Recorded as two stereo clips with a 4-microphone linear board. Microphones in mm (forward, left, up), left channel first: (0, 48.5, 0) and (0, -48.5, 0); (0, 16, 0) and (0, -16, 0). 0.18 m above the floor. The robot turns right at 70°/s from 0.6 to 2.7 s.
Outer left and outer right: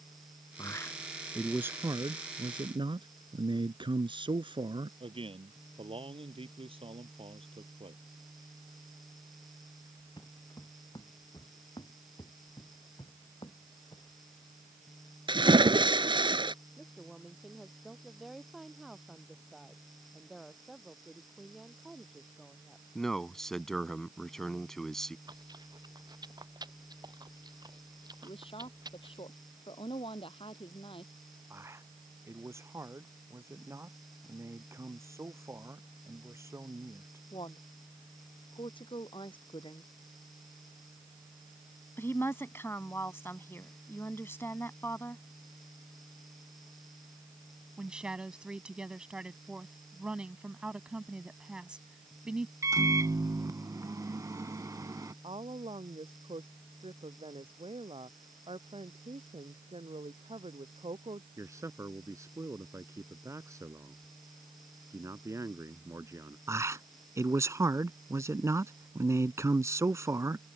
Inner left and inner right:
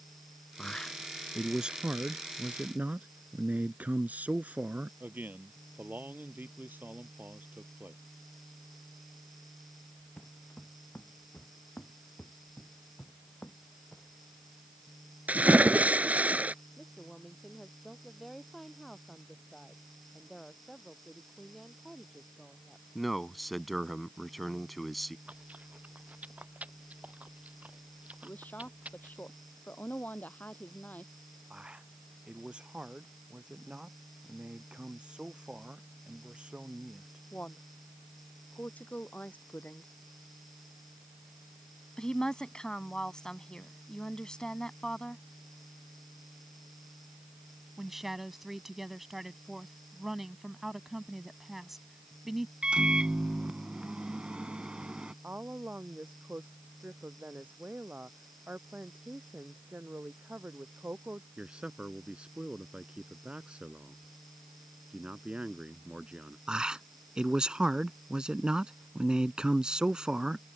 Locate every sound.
0.6 s a man speaking: 130° left; by 4.9 s 80° right
5.0 s a man speaking: 70° right (ahead or behind)
10.0 s footsteps: 40° left (ahead or behind); by 14.2 s 60° left (ahead or behind)
15.3 s a splash: 55° right (ahead or behind)
16.8 s a woman speaking: 5° right (ahead or behind)
22.9 s a man speaking: 5° left (ahead or behind)
25.3 s chewing: 45° right (ahead or behind)
28.2 s a woman speaking: 70° left (ahead or behind)
31.5 s a man speaking: 25° right (ahead or behind)
37.3 s a woman speaking: 60° left (ahead or behind)
42.0 s a woman speaking: 25° left (ahead or behind)
47.8 s a woman speaking: 10° right (ahead or behind)
52.6 s a microwave: 35° right (ahead or behind)
55.2 s a woman speaking: 70° right (ahead or behind)
61.4 s a man speaking: 30° right (ahead or behind)
66.5 s a man speaking: 30° right (ahead or behind)